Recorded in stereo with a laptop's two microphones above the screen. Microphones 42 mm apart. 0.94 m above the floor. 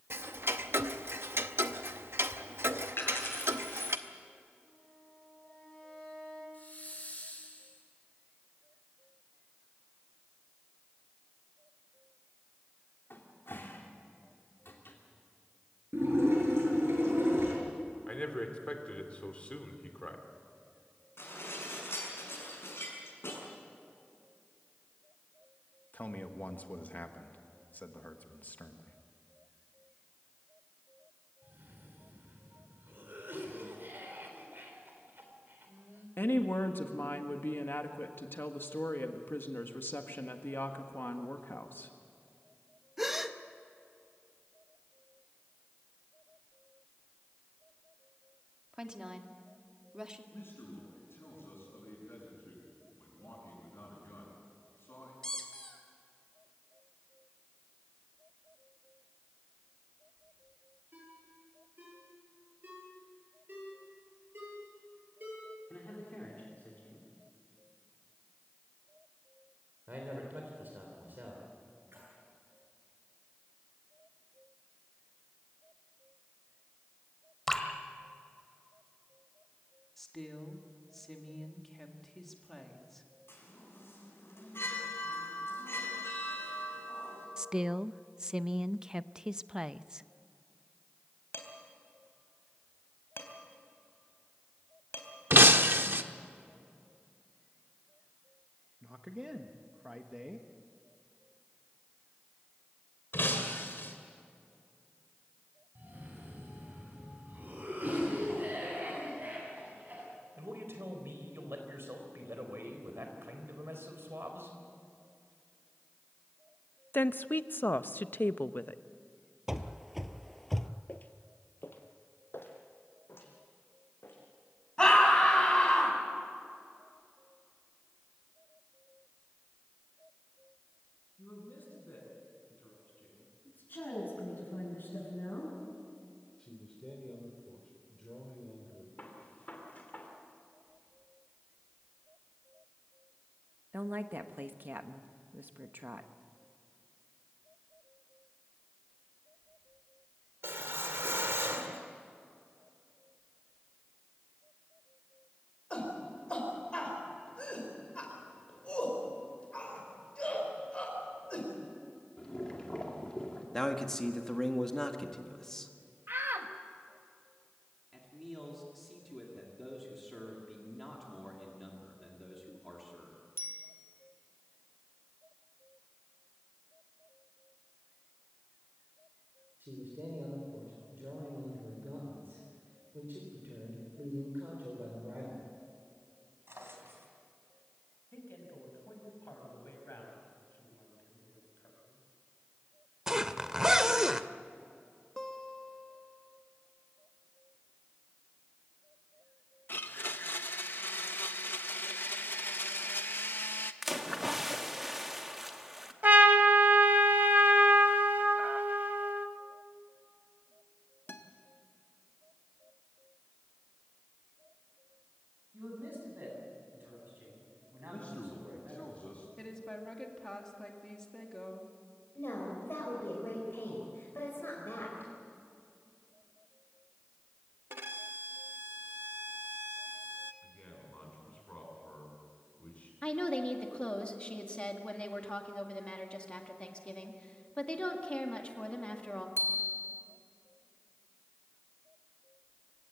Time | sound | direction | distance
0.1 | ticking | 70° right (ahead or behind) | 0.7 m
3.0 | a dropped coin | 65° left (ahead or behind) | 8.5 m
4.6 | a violin | 40° left (ahead or behind) | 7 m
6.5 | a hiss | 40° left (ahead or behind) | 3 m
13.1 | a cupboard door | 65° left (ahead or behind) | 3 m
15.9 | a splash | 75° right (ahead or behind) | 6 m
18.1 | a man speaking | 30° left (ahead or behind) | 3 m
21.2 | dishes clattering | 75° left (ahead or behind) | 7 m
25.9 | a man speaking | 45° left (ahead or behind) | 1.3 m
31.4 | a cough | 60° right (ahead or behind) | 4 m
36.2 | a woman speaking | 60° left (ahead or behind) | 1.6 m
43.0 | a gasp | 10° right (ahead or behind) | 1.2 m
48.7 | a woman speaking | 20° right (ahead or behind) | 2.5 m
50.3 | a man speaking | 75° left (ahead or behind) | 7 m
55.2 | a squeak | 15° left (ahead or behind) | 3.5 m
60.9 | a ringtone | 55° right (ahead or behind) | 9.5 m
65.7 | a man speaking | 45° left (ahead or behind) | 3 m
69.9 | a man speaking | 50° right (ahead or behind) | 3 m
71.9 | keys jangling | 75° right (ahead or behind) | 8.5 m
77.5 | dripping | 5° left (ahead or behind) | 1.5 m
80.0 | a woman speaking | 10° left (ahead or behind) | 1.8 m
83.3 | a chime | 75° left (ahead or behind) | 9 m
87.4 | a woman speaking | 20° right (ahead or behind) | 0.6 m
91.3 | dishes clattering | 70° left (ahead or behind) | 3.5 m
95.3 | breaking glass | 70° right (ahead or behind) | 1.0 m
98.8 | a man speaking | 15° right (ahead or behind) | 0.8 m
103.1 | breaking glass | 65° left (ahead or behind) | 2.5 m
105.8 | a cough | 50° right (ahead or behind) | 7.5 m
110.4 | a man speaking | 80° right | 4 m
116.9 | a woman speaking | 55° left (ahead or behind) | 0.5 m
119.5 | running footsteps | 10° right (ahead or behind) | 1.0 m
120.9 | footsteps | 35° left (ahead or behind) | 1.3 m
124.8 | a scream | 20° left (ahead or behind) | 7.5 m
131.2 | a man speaking | 45° left (ahead or behind) | 8 m
133.4 | a woman speaking | 55° left (ahead or behind) | 7.5 m
136.4 | a man speaking | 15° left (ahead or behind) | 3.5 m
139.0 | a gunshot | 40° left (ahead or behind) | 2.5 m
143.7 | a woman speaking | 50° right (ahead or behind) | 1.0 m
150.4 | a whoosh | 85° right | 2 m
155.7 | a shout | 30° left (ahead or behind) | 4.5 m
162.2 | boiling | 20° left (ahead or behind) | 2 m
163.5 | a man speaking | 10° left (ahead or behind) | 1.8 m
166.1 | a shout | 65° right (ahead or behind) | 1.4 m
167.9 | a man speaking | centre (ahead or behind) | 2 m
173.4 | a bicycle bell | 85° left | 2.5 m
179.6 | a man speaking | 60° right (ahead or behind) | 4 m
186.5 | a drawer | 80° right | 3 m
188.1 | a man speaking | 70° left (ahead or behind) | 5 m
193.1 | a zipper | 15° right (ahead or behind) | 0.8 m
195.2 | a guitar | 15° left (ahead or behind) | 1.0 m
199.7 | a blender | 60° left (ahead or behind) | 0.8 m
203.8 | a splash | 10° right (ahead or behind) | 1.9 m
206.0 | a trumpet | 50° right (ahead or behind) | 1.1 m
211.1 | a guitar | 55° left (ahead or behind) | 1.1 m
215.5 | a man speaking | 60° right (ahead or behind) | 8.5 m
217.9 | a man speaking | 35° left (ahead or behind) | 2.5 m
219.4 | a woman speaking | 15° left (ahead or behind) | 2 m
222.2 | a woman speaking | 65° left (ahead or behind) | 4 m
227.7 | a violin | 70° right (ahead or behind) | 1.0 m
230.4 | a man speaking | 35° left (ahead or behind) | 8 m
233.0 | a woman speaking | 30° left (ahead or behind) | 1.9 m
239.4 | a bicycle bell | 85° left | 2.5 m